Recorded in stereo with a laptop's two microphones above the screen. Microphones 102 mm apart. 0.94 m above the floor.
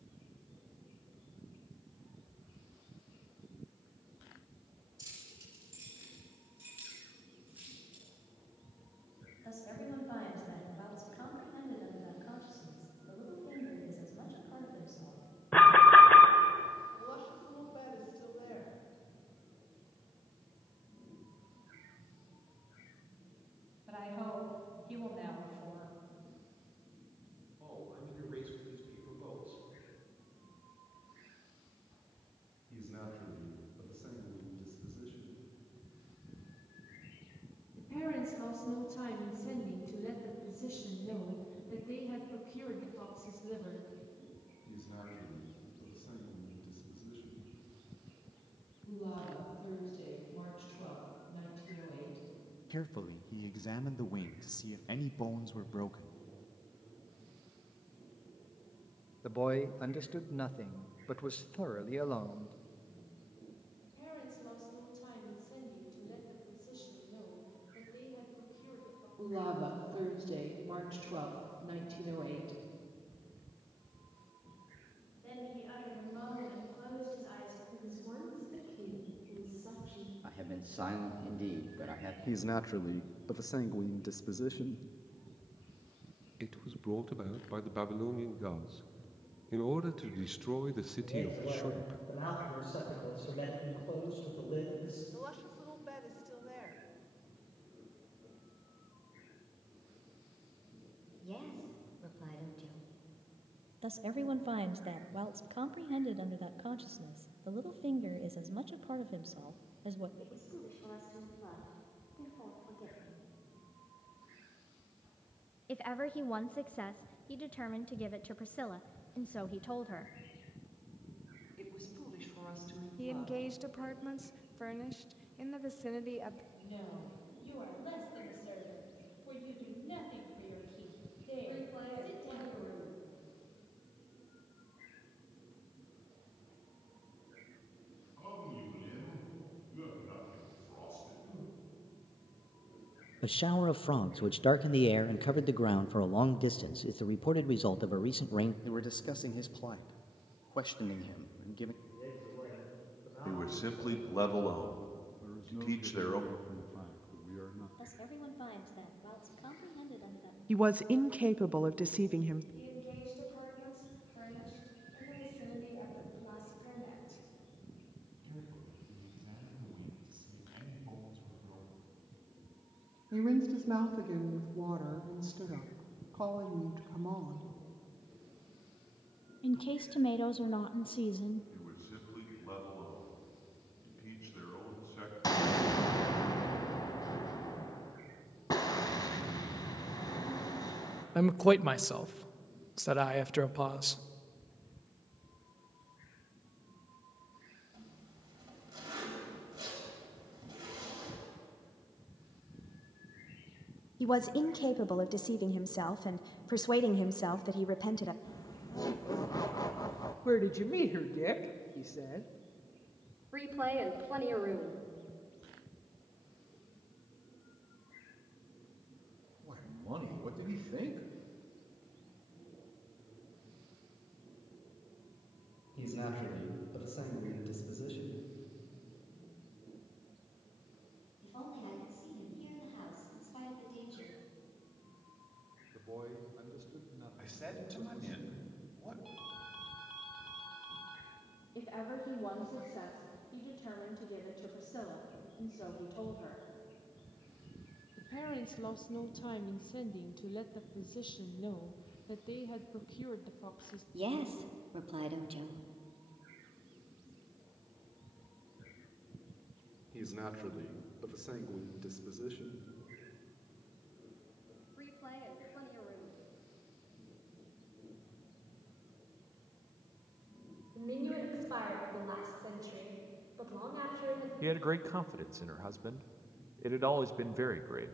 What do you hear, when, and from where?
5.0 s keys jangling: 30° right (ahead or behind), 7.5 m; by 8.0 s 15° right (ahead or behind), 8 m
9.4 s a woman speaking: 30° left (ahead or behind), 6 m
15.5 s an alarm: 15° left (ahead or behind), 3 m
17.0 s a woman speaking: 50° left (ahead or behind), 4.5 m
23.9 s a woman speaking: 5° right (ahead or behind), 5.5 m
27.6 s a man speaking: 15° right (ahead or behind), 6.5 m
32.7 s a man speaking: 10° left (ahead or behind), 4 m
37.8 s a woman speaking: 30° left (ahead or behind), 7.5 m
44.6 s a man speaking: 65° left (ahead or behind), 5.5 m
48.9 s a woman speaking: 80° left, 8 m
52.7 s a man speaking: 40° left (ahead or behind), 0.8 m
59.2 s a man speaking: 15° left (ahead or behind), 0.5 m
63.8 s a woman speaking: 40° left (ahead or behind), 4.5 m
69.2 s a woman speaking: 45° right (ahead or behind), 2.5 m
75.2 s a woman speaking: 15° left (ahead or behind), 9 m
77.7 s a woman speaking: 20° right (ahead or behind), 3.5 m
80.2 s a man speaking: 15° right (ahead or behind), 2.0 m
82.2 s a man speaking: 35° left (ahead or behind), 0.7 m
86.4 s a man speaking: 5° right (ahead or behind), 0.9 m
91.0 s a man speaking: 70° left (ahead or behind), 4 m
95.1 s a woman speaking: centre (ahead or behind), 3 m
101.2 s a woman speaking: centre (ahead or behind), 3 m
103.8 s a woman speaking: 75° right (ahead or behind), 1.0 m
110.2 s a woman speaking: 25° left (ahead or behind), 2.5 m
115.7 s a woman speaking: 15° left (ahead or behind), 0.6 m
121.6 s a woman speaking: 15° left (ahead or behind), 3 m
123.0 s a woman speaking: centre (ahead or behind), 1.3 m
126.5 s a woman speaking: 70° left (ahead or behind), 6 m
131.4 s a woman speaking: 55° left (ahead or behind), 8.5 m
138.2 s a man speaking: 25° left (ahead or behind), 9 m
143.2 s a man speaking: 65° left (ahead or behind), 0.6 m
148.6 s a man speaking: 50° left (ahead or behind), 1.1 m
151.8 s a man speaking: 30° left (ahead or behind), 3.5 m
153.2 s a man speaking: 35° left (ahead or behind), 1.4 m
155.2 s a man speaking: 5° left (ahead or behind), 1.5 m
157.8 s a woman speaking: 65° left (ahead or behind), 1.9 m
160.5 s a woman speaking: 15° right (ahead or behind), 0.6 m
162.5 s a woman speaking: 75° left (ahead or behind), 7.5 m
168.2 s a man speaking: 50° right (ahead or behind), 4.5 m
173.1 s a woman speaking: 35° right (ahead or behind), 1.7 m
179.4 s a woman speaking: 60° left (ahead or behind), 0.9 m
181.5 s a man speaking: 30° left (ahead or behind), 7 m
185.2 s an explosion: 40° left (ahead or behind), 2.5 m
191.2 s a man speaking: centre (ahead or behind), 0.7 m
197.7 s a zipper: 40° right (ahead or behind), 5 m
204.0 s a woman speaking: 45° left (ahead or behind), 0.9 m
208.2 s laughter: 40° left (ahead or behind), 0.8 m
210.2 s a woman speaking: 30° left (ahead or behind), 1.0 m
213.3 s a woman speaking: 15° right (ahead or behind), 3.5 m
219.4 s a man speaking: 50° right (ahead or behind), 1.7 m
225.7 s a man speaking: 75° left (ahead or behind), 5 m
231.2 s a woman speaking: 80° left, 7.5 m
235.7 s a man speaking: 35° right (ahead or behind), 3 m
237.2 s a man speaking: 5° left (ahead or behind), 5.5 m
239.1 s a ringtone: centre (ahead or behind), 4.5 m
241.6 s a woman speaking: 40° left (ahead or behind), 3 m
248.0 s a woman speaking: 50° left (ahead or behind), 1.4 m
253.9 s a woman speaking: 70° right (ahead or behind), 1.7 m
259.9 s a man speaking: 10° right (ahead or behind), 3 m
264.8 s a woman speaking: 25° left (ahead or behind), 2.5 m
270.8 s a woman speaking: 35° right (ahead or behind), 3 m
274.4 s a man speaking: 30° right (ahead or behind), 1.0 m